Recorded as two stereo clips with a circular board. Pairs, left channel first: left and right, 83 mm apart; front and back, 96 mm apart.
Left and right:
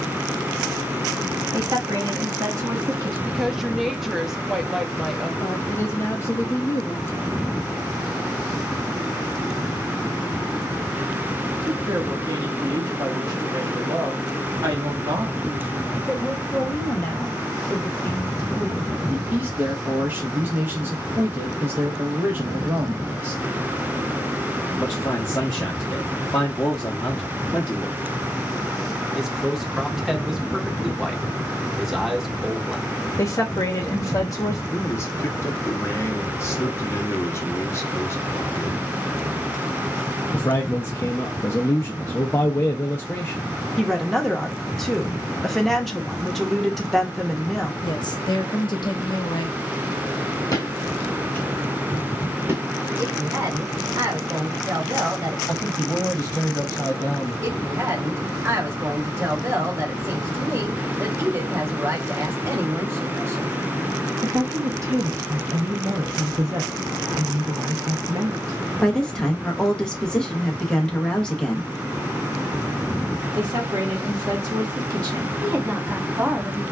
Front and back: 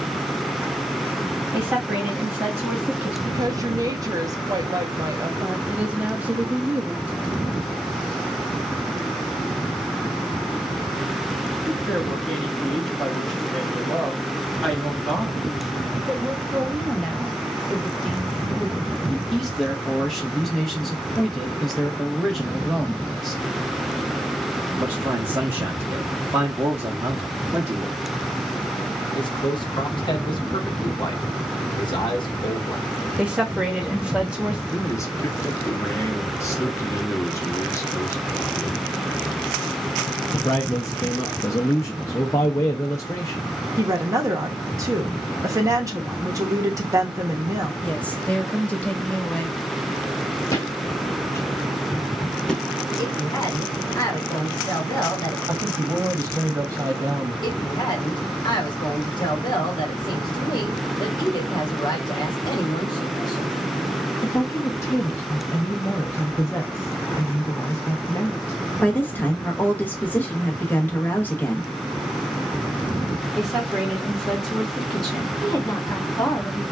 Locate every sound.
1.5 s a woman speaking: 115° right, 1.5 m
3.2 s a woman speaking: 170° right, 0.6 m
5.4 s a woman speaking: 120° left, 0.6 m
11.7 s a woman speaking: 85° right, 1.3 m
15.9 s a woman speaking: 100° left, 1.0 m
19.0 s a man speaking: 85° right, 1.0 m
24.8 s a man speaking: 135° left, 0.7 m
29.1 s a man speaking: 5° right, 0.9 m
33.2 s a woman speaking: 110° left, 0.9 m
34.7 s a man speaking: 45° left, 0.8 m
40.3 s a man speaking: 40° left, 0.5 m
43.8 s a woman speaking: 175° left, 0.8 m
47.8 s a woman speaking: 75° left, 0.8 m
50.5 s footsteps: 50° left, 1.3 m; by 52.6 s 85° right, 0.8 m
53.0 s a woman speaking: 40° right, 1.5 m
55.5 s a man speaking: 145° left, 1.3 m
57.4 s a woman speaking: 30° right, 1.2 m
64.2 s a woman speaking: 50° right, 0.6 m
68.8 s a woman speaking: 25° left, 0.8 m
73.3 s a woman speaking: 95° right, 1.1 m
75.4 s a woman speaking: 35° right, 1.6 m